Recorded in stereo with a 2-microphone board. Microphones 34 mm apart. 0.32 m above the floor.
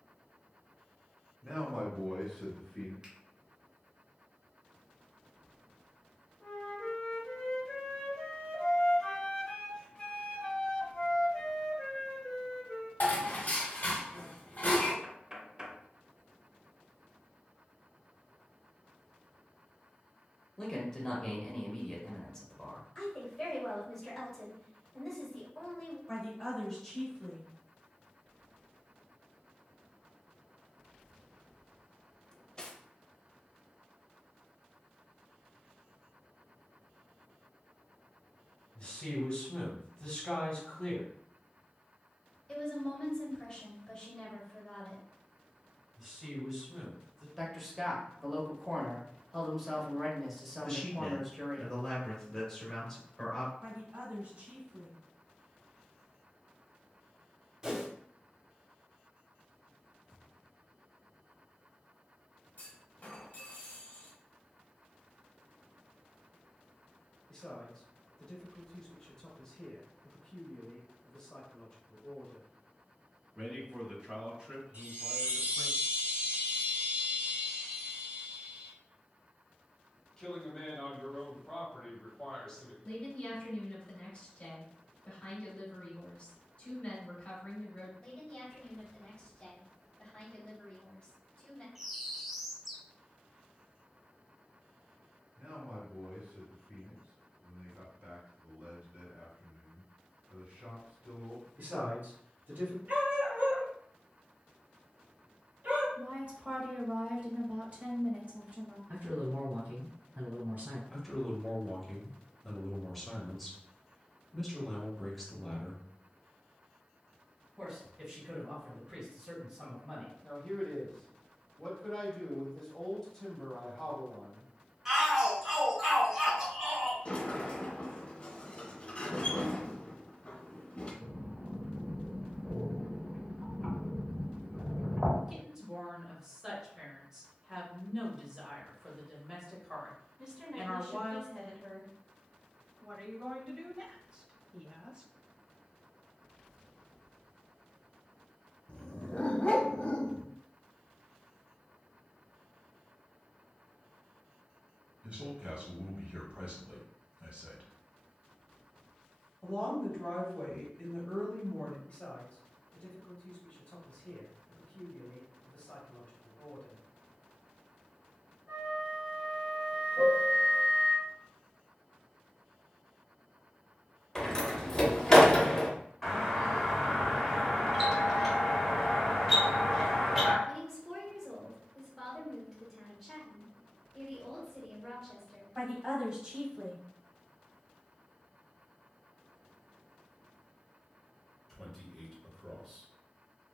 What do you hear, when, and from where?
1.4 s a man speaking: 25° right (ahead or behind), 1.0 m; by 2.9 s 10° left (ahead or behind), 1.1 m
3.0 s a finger snap: 20° right (ahead or behind), 0.8 m
6.4 s a flute: 20° left (ahead or behind), 0.8 m
13.0 s dishes clattering: 50° left (ahead or behind), 1.1 m
15.0 s knocking: 20° right (ahead or behind), 0.5 m
20.6 s a man speaking: 20° left (ahead or behind), 1.0 m
22.9 s a woman speaking: 10° left (ahead or behind), 1.4 m
26.1 s a woman speaking: 15° left (ahead or behind), 1.4 m
32.3 s cutlery clinking: 25° left (ahead or behind), 0.5 m
38.8 s a man speaking: 40° left (ahead or behind), 1.6 m
42.5 s a woman speaking: 25° left (ahead or behind), 1.3 m
46.0 s a man speaking: 5° right (ahead or behind), 1.6 m
47.4 s a man speaking: centre (ahead or behind), 0.9 m
50.6 s a man speaking: 20° left (ahead or behind), 1.4 m
53.6 s a woman speaking: 55° right (ahead or behind), 1.9 m
57.6 s a whoosh: 20° right (ahead or behind), 0.6 m
62.6 s a clunk: 55° left (ahead or behind), 1.0 m
67.3 s a man speaking: 20° left (ahead or behind), 1.0 m
73.3 s a man speaking: 25° right (ahead or behind), 1.4 m
74.7 s a chime: 35° right (ahead or behind), 1.8 m
80.2 s a man speaking: 20° left (ahead or behind), 1.4 m
82.8 s a woman speaking: 40° left (ahead or behind), 1.6 m
88.0 s a woman speaking: 35° left (ahead or behind), 1.7 m
91.8 s a bird: 5° right (ahead or behind), 0.5 m
95.4 s a man speaking: 45° right (ahead or behind), 2.0 m
101.6 s a man speaking: 65° right (ahead or behind), 1.8 m
102.9 s a dog barking: 65° right (ahead or behind), 1.9 m
106.0 s a woman speaking: 40° right (ahead or behind), 1.0 m
108.9 s a man speaking: 55° right (ahead or behind), 1.9 m
110.9 s a man speaking: 5° left (ahead or behind), 0.9 m
117.6 s a man speaking: 20° right (ahead or behind), 1.6 m
120.2 s a man speaking: 15° left (ahead or behind), 1.4 m
124.8 s a shout: 10° right (ahead or behind), 1.4 m
127.0 s a sliding door: 40° left (ahead or behind), 0.7 m
131.0 s breathing: 20° right (ahead or behind), 1.1 m
135.3 s a woman speaking: 15° right (ahead or behind), 1.0 m
140.2 s a woman speaking: 20° right (ahead or behind), 1.0 m
142.8 s a woman speaking: 30° right (ahead or behind), 1.3 m
148.7 s a dog barking: 40° left (ahead or behind), 0.6 m
155.0 s a man speaking: 40° right (ahead or behind), 1.6 m
159.4 s a woman speaking: 25° left (ahead or behind), 1.3 m
161.9 s a man speaking: 40° left (ahead or behind), 1.3 m
168.5 s a flute: 55° right (ahead or behind), 1.5 m
170.0 s a piano: 30° right (ahead or behind), 1.6 m
174.2 s a door slam: 20° left (ahead or behind), 0.8 m
176.0 s a doorbell: 5° right (ahead or behind), 1.3 m
180.4 s a woman speaking: 5° right (ahead or behind), 1.2 m
185.6 s a woman speaking: 25° right (ahead or behind), 1.3 m
191.5 s a man speaking: 15° left (ahead or behind), 1.5 m